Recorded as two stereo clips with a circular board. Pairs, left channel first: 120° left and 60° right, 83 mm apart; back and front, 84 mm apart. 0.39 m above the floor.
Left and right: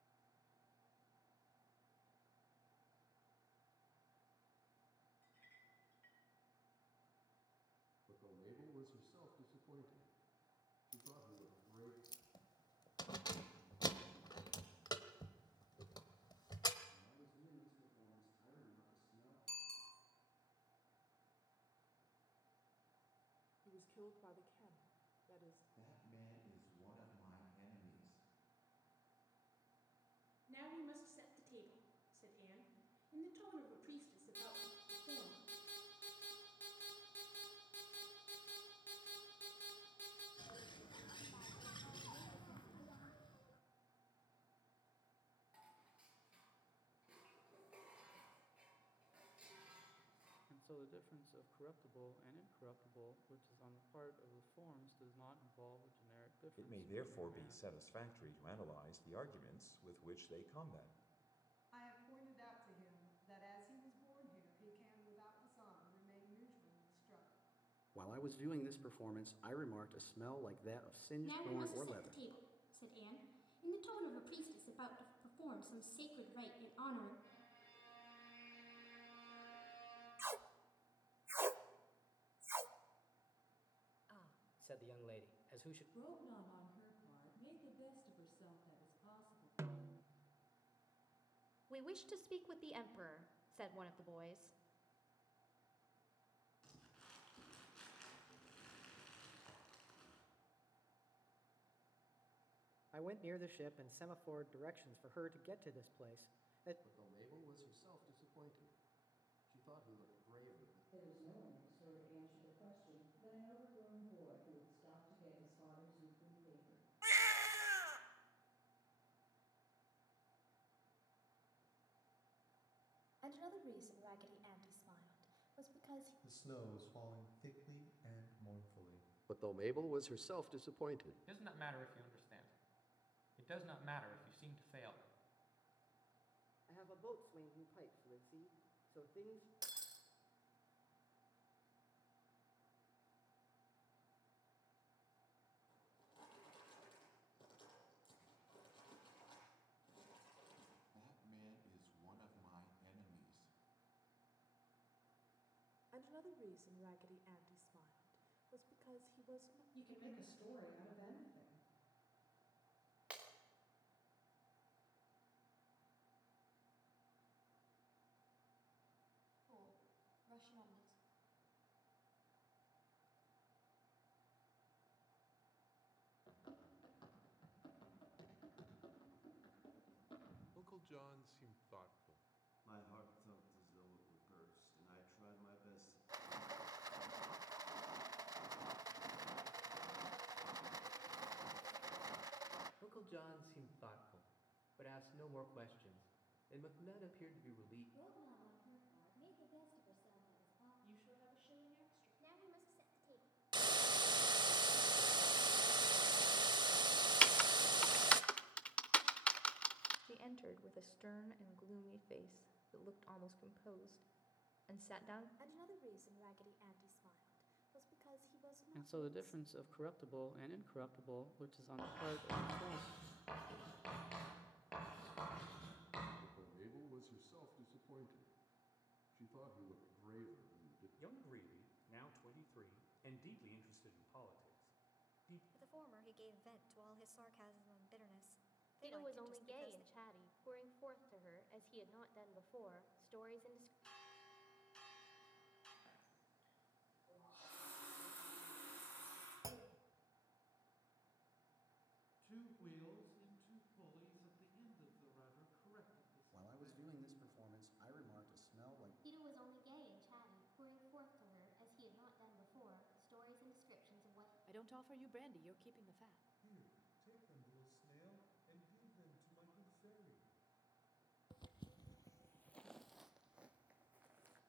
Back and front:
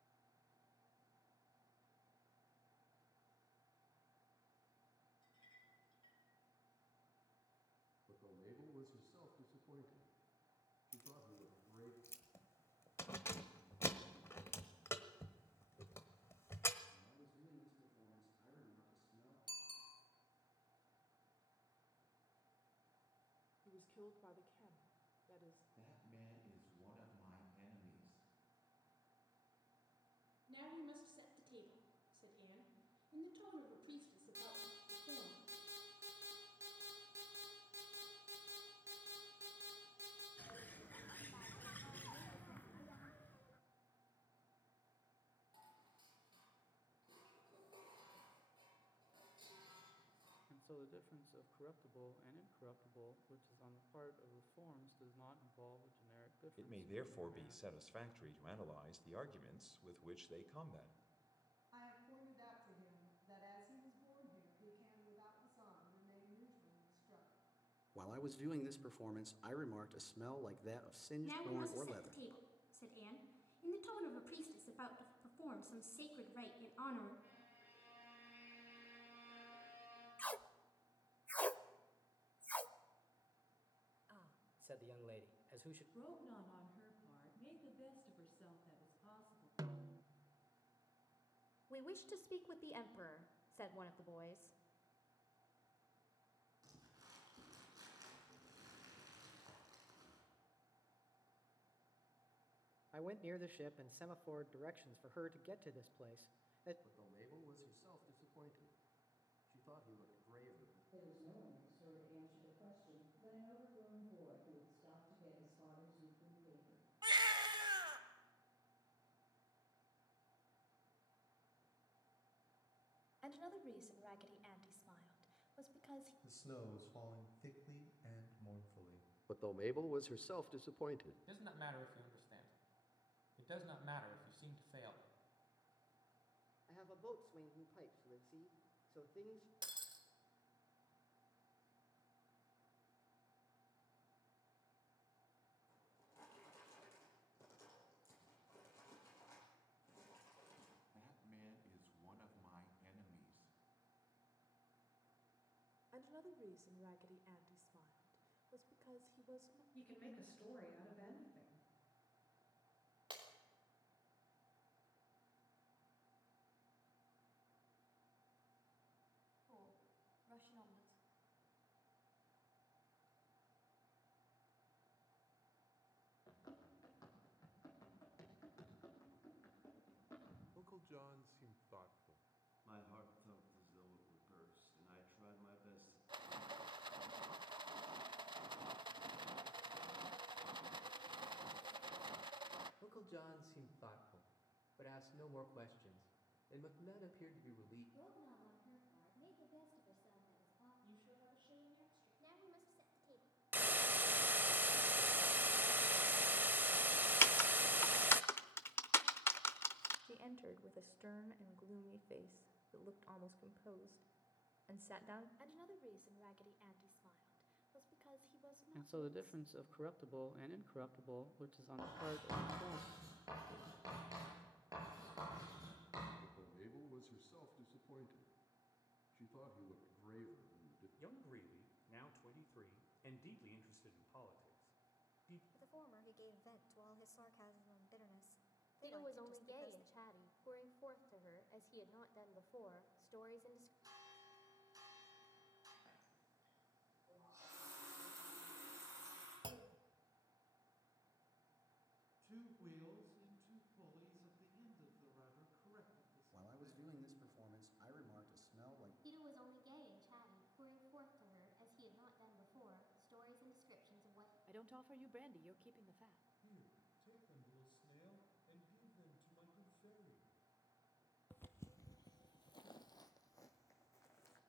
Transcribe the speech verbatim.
But though Mabel was herself disappointed, she thought her little break. He was killed by the cannon. That is. That man is one of my enemies. Now we must set the table, said Anne, in the tone of a priestess about to perform. And so the difference of corruptible and incorruptible, which is on the part of the forms, does not involve a generic difference. It may therefore be satisfactory to analyze the arguments with which they combat. I have pointed out to him that as he was born here, he can, without the sun, remain neutrally struck. While I was viewing this performance, I remarked a smell like that of singed horn or leather. Now we must set the table, said Anne, in the tone of a priestess about to perform some sacred rite in honor. Said the young lady, as who should... Grosvenor, on her part, made the best of herself that was possible. We wish to speak with the Emperor, said one of the boys. I went near the ship and semaphored directions for her to get to this place. It... But though Mabel was herself disappointed, she thought he looked graver. There was no one who sort of answered the question than an overgrown boy who had stopped to get his father's evening paper. And another reason Raggedy Andy smiled was because he... The snow was falling thickly and mournfully. But though Mabel was herself disappointed. It does not matter if you understand. It does not matter if you seem to fail. I have a boat swinging pipes, Lizzie. So things... That man is one of my enemies. And another reason Raggedy Andy smiled was because he was... You can make a story out of anything. Russian onwards. Uncle John seemed thoughtful. My heart felt as though it would burst, and I tried my best to... Uncle John seemed thoughtful, but asked no more questions, and Macbeth appeared to be relieved. Grosvenor, on her part, made the best of herself. You should have a shilling extra. Now we must set the table. She entered with a stern and gloomy face that looked almost composed, and sat down. And another reason Raggedy Andy smiled was because he was not... And so the difference of corruptible and incorruptible, which is on the part of the form. But Mabel was herself disappointed. She thought he looked graver than the difference. Young Greeley, now twenty-three, and deeply interested in politics. Deep For the former, he gave vent to all his sarcasm and bitterness. Cato was only gay and chatty, pouring forth to her, as he had not done before, stories and descriptions. Two wheels and two pulleys at the end of the rudder corrected this. While I was viewing this performance, I remarked a smell like... Cato was only gay and chatty, pouring forth to her, as he had not done before, stories and descriptions of what... I don't offer you brandy, you're keeping the fat. Here, take them, little snail, and give them to my good fairy.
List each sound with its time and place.
5.2 s a clink: 170° right, 3.5 m
8.1 s a man speaking: 35° right, 3 m
10.9 s keys jangling: 125° left, 1.2 m
16.9 s a man speaking: 85° left, 6.5 m
19.5 s a bicycle bell: 160° right, 4.5 m
23.6 s a woman speaking: 135° left, 1.2 m
25.8 s a man speaking: 70° left, 6 m
30.5 s a woman speaking: 5° right, 6 m
34.4 s an alarm: 55° left, 6.5 m
40.4 s a bird: 110° left, 1.1 m
45.5 s dishes clattering: 15° left, 5 m
50.5 s a man speaking: 155° left, 1.1 m
56.6 s a man speaking: 80° left, 1.4 m
61.7 s a woman speaking: 35° left, 3.5 m
68.0 s a man speaking: 85° left, 1.0 m
71.2 s a woman speaking: 120° left, 3.5 m
77.2 s a violin: 65° left, 7 m
80.2 s tape being pulled: 115° right, 0.6 m
84.1 s a man speaking: 55° left, 1.3 m
85.9 s a woman speaking: 105° left, 4.5 m
89.6 s a snare drum: 15° right, 0.6 m
91.7 s a woman speaking: 135° right, 1.2 m
96.6 s crumpling: 40° left, 5.5 m
102.9 s a man speaking: 40° right, 0.9 m
106.8 s a man speaking: 55° right, 3 m
110.9 s a woman speaking: 50° left, 9.5 m
117.0 s a baby crying: 15° right, 1.5 m
123.2 s a woman speaking: 85° right, 2.5 m
126.2 s a man speaking: 135° left, 2.5 m
129.3 s a man speaking: 130° right, 0.8 m
131.3 s a man speaking: 15° left, 2.5 m
136.7 s a man speaking: 115° left, 1.5 m
139.6 s breaking glass: 25° right, 2 m
145.7 s a drawer: 120° left, 8 m
150.9 s a man speaking: 70° right, 3 m
155.9 s a woman speaking: 30° right, 1.4 m
159.7 s a woman speaking: 105° left, 8 m
163.1 s breaking glass: 15° left, 4 m
169.5 s a woman speaking: 65° right, 3.5 m
176.3 s running footsteps: 135° left, 5 m; by 180.4 s 120° left, 10 m
180.6 s a man speaking: 25° left, 0.9 m
182.7 s a man speaking: 65° left, 4 m
186.1 s a rattle: 20° right, 0.5 m
192.8 s a man speaking: 175° left, 1.7 m
197.9 s a woman speaking: 130° left, 8 m
200.8 s a woman speaking: 20° left, 8.5 m
202.2 s a woman speaking: 20° right, 1.8 m
203.5 s a hiss: 65° right, 0.8 m
207.2 s typing on a keyboard: straight behind, 0.7 m
210.1 s a woman speaking: 50° left, 1.2 m
215.4 s a woman speaking: 65° right, 1.3 m
218.7 s a man speaking: 50° left, 0.8 m
221.8 s writing: 45° left, 9.5 m
226.2 s a man speaking: 115° right, 2.5 m
231.0 s a man speaking: 140° left, 1.6 m
235.5 s a woman speaking: 145° right, 1.3 m
238.8 s a woman speaking: 170° right, 1.2 m
243.8 s a bell: 40° left, 4 m
245.8 s a running tap: 55° left, 9 m
249.4 s a clunk: 15° right, 0.8 m
252.2 s a man speaking: 55° left, 5 m
256.3 s a man speaking: 35° right, 2.5 m
259.0 s a woman speaking: 35° right, 3.5 m
264.5 s a woman speaking: 30° left, 0.8 m
266.4 s a man speaking: 160° left, 5.5 m
271.3 s footsteps: 110° left, 0.9 m; by 274.4 s 125° right, 1.9 m